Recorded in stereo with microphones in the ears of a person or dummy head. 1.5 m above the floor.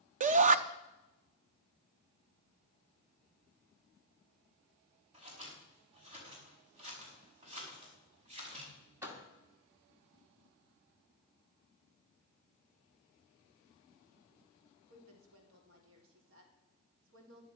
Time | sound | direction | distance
0.2 | a shout | 35° right (ahead or behind) | 0.8 m
5.1 | scissors | 35° right (ahead or behind) | 5 m
9.0 | a door slam | 15° right (ahead or behind) | 1.9 m
14.9 | a woman speaking | 80° right | 3.5 m